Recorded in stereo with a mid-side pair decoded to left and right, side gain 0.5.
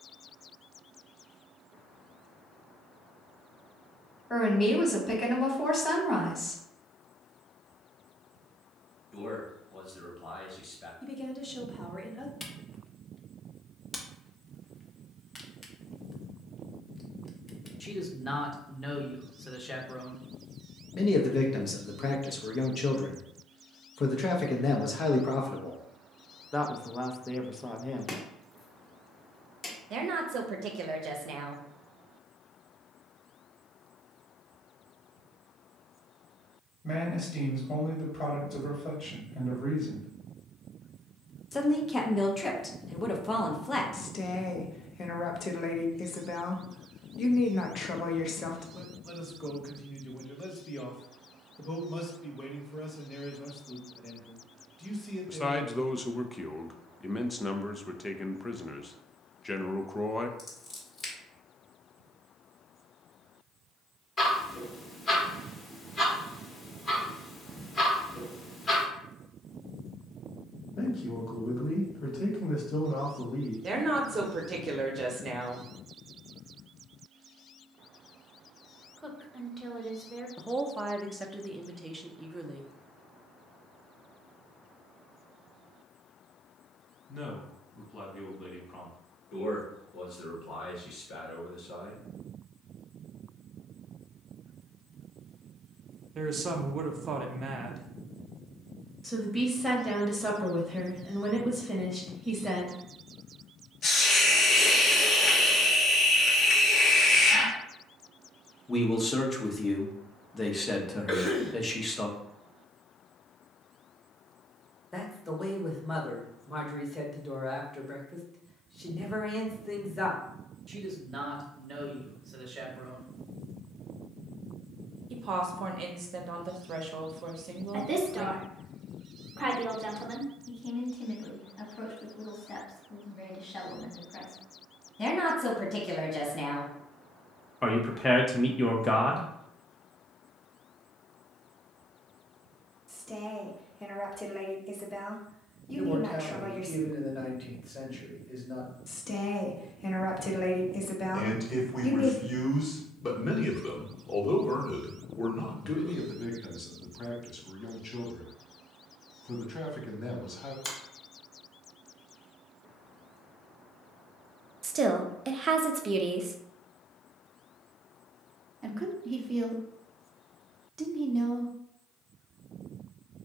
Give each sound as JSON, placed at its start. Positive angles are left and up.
{"t": 4.3, "sound": "a woman speaking", "azimuth_deg": 30, "distance_m": 1.5}
{"t": 9.1, "sound": "a man speaking", "azimuth_deg": 40, "distance_m": 1.5}
{"t": 11.0, "sound": "a woman speaking", "azimuth_deg": 10, "distance_m": 0.9}
{"t": 12.4, "sound": "a camera shutter", "azimuth_deg": 15, "distance_m": 0.8}
{"t": 17.8, "sound": "a man speaking", "azimuth_deg": 10, "distance_m": 0.9}
{"t": 20.9, "sound": "a man speaking", "azimuth_deg": 50, "distance_m": 0.8}
{"t": 26.5, "sound": "a woman speaking", "azimuth_deg": 20, "distance_m": 0.7}
{"t": 28.1, "sound": "chopping", "azimuth_deg": 35, "distance_m": 1.1}
{"t": 29.9, "sound": "a woman speaking", "azimuth_deg": -65, "distance_m": 0.7}
{"t": 36.8, "sound": "a man speaking", "azimuth_deg": 40, "distance_m": 1.4}
{"t": 41.5, "sound": "a woman speaking", "azimuth_deg": 25, "distance_m": 0.7}
{"t": 43.9, "sound": "a woman speaking", "azimuth_deg": 55, "distance_m": 0.7}
{"t": 48.8, "sound": "a man speaking", "azimuth_deg": 20, "distance_m": 1.2}
{"t": 55.3, "sound": "a man speaking", "azimuth_deg": 20, "distance_m": 0.5}
{"t": 60.4, "sound": "scissors", "azimuth_deg": 40, "distance_m": 1.2}
{"t": 64.2, "sound": "ticking", "azimuth_deg": 30, "distance_m": 1.1}
{"t": 70.8, "sound": "a man speaking", "azimuth_deg": 65, "distance_m": 1.2}
{"t": 73.6, "sound": "a woman speaking", "azimuth_deg": -40, "distance_m": 1.0}
{"t": 79.0, "sound": "a woman speaking", "azimuth_deg": -5, "distance_m": 1.0}
{"t": 80.4, "sound": "a woman speaking", "azimuth_deg": -15, "distance_m": 0.7}
{"t": 87.1, "sound": "a man speaking", "azimuth_deg": 40, "distance_m": 1.6}
{"t": 89.3, "sound": "a man speaking", "azimuth_deg": 65, "distance_m": 1.1}
{"t": 96.2, "sound": "a man speaking", "azimuth_deg": -45, "distance_m": 0.6}
{"t": 99.0, "sound": "a woman speaking", "azimuth_deg": -5, "distance_m": 1.0}
{"t": 103.8, "sound": "a hiss", "azimuth_deg": 50, "distance_m": 1.1}
{"t": 108.7, "sound": "a man speaking", "azimuth_deg": 25, "distance_m": 0.8}
{"t": 111.1, "sound": "a cough", "azimuth_deg": 25, "distance_m": 1.3}
{"t": 114.9, "sound": "a man speaking", "azimuth_deg": 25, "distance_m": 1.2}
{"t": 120.7, "sound": "a man speaking", "azimuth_deg": -30, "distance_m": 1.1}
{"t": 125.1, "sound": "a woman speaking", "azimuth_deg": -60, "distance_m": 0.8}
{"t": 127.7, "sound": "a woman speaking", "azimuth_deg": -40, "distance_m": 1.0}
{"t": 130.5, "sound": "a woman speaking", "azimuth_deg": 35, "distance_m": 1.6}
{"t": 135.0, "sound": "a woman speaking", "azimuth_deg": 40, "distance_m": 1.6}
{"t": 137.6, "sound": "a man speaking", "azimuth_deg": 20, "distance_m": 0.5}
{"t": 142.9, "sound": "a woman speaking", "azimuth_deg": 20, "distance_m": 0.9}
{"t": 145.8, "sound": "a man speaking", "azimuth_deg": 40, "distance_m": 1.4}
{"t": 148.9, "sound": "a woman speaking", "azimuth_deg": 45, "distance_m": 0.9}
{"t": 151.1, "sound": "a man speaking", "azimuth_deg": 35, "distance_m": 1.4}
{"t": 153.0, "sound": "a man speaking", "azimuth_deg": 35, "distance_m": 1.2}
{"t": 155.8, "sound": "a man speaking", "azimuth_deg": 35, "distance_m": 1.6}
{"t": 160.6, "sound": "a finger snap", "azimuth_deg": 40, "distance_m": 1.5}
{"t": 164.6, "sound": "a woman speaking", "azimuth_deg": -45, "distance_m": 0.6}
{"t": 168.6, "sound": "a woman speaking", "azimuth_deg": -25, "distance_m": 0.8}